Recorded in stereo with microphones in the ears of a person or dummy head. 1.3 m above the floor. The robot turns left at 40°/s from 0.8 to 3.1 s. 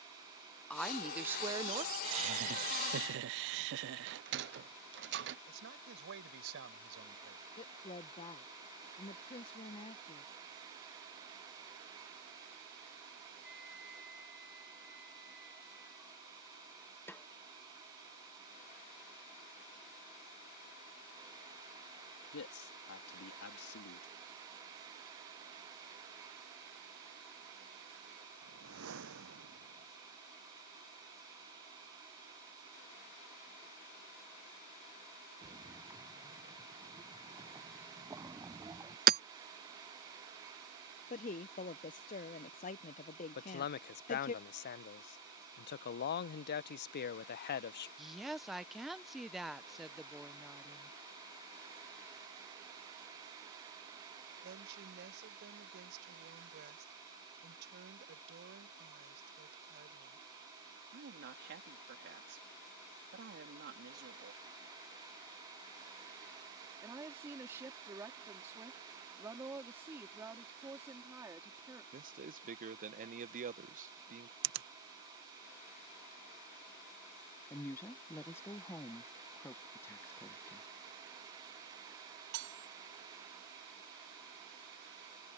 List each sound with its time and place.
0.7 s a woman speaking: 5° left; by 1.9 s 40° right
2.0 s laughter: 30° right; by 4.2 s 70° right
4.1 s a sliding door: 55° right (ahead or behind)
5.5 s a man speaking: 65° right (ahead or behind)
7.6 s a woman speaking: 30° left (ahead or behind)
13.4 s a flute: 5° right (ahead or behind)
17.1 s a snare drum: 10° left (ahead or behind)
22.3 s a man speaking: 85° left
28.4 s a whoosh: 80° right
35.4 s a splash: 15° right (ahead or behind)
39.1 s hammering: 50° right (ahead or behind)
41.1 s a woman speaking: 35° left (ahead or behind)
43.4 s a man speaking: 50° left (ahead or behind)
48.0 s a woman speaking: centre (ahead or behind)
54.4 s a woman speaking: 55° right (ahead or behind)
60.9 s a woman speaking: 55° right (ahead or behind)
66.8 s a woman speaking: 10° right (ahead or behind)
71.9 s a man speaking: 40° right (ahead or behind)
74.4 s a finger snap: 90° right
77.5 s a woman speaking: 15° left (ahead or behind)
82.3 s cutlery clinking: 60° right (ahead or behind)